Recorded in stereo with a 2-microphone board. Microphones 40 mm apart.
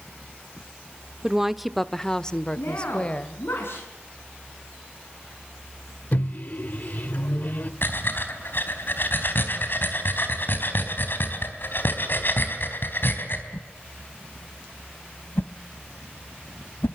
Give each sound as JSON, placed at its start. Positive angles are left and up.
{"t": 1.2, "sound": "a woman speaking", "side_deg": -20, "distance_m": 0.8}
{"t": 2.6, "sound": "a woman speaking", "side_deg": 75, "distance_m": 5.5}
{"t": 6.1, "sound": "a microwave", "side_deg": 45, "distance_m": 1.0}
{"t": 7.8, "sound": "breathing", "side_deg": 55, "distance_m": 4.0}
{"t": 13.5, "sound": "a whoosh", "side_deg": 60, "distance_m": 0.8}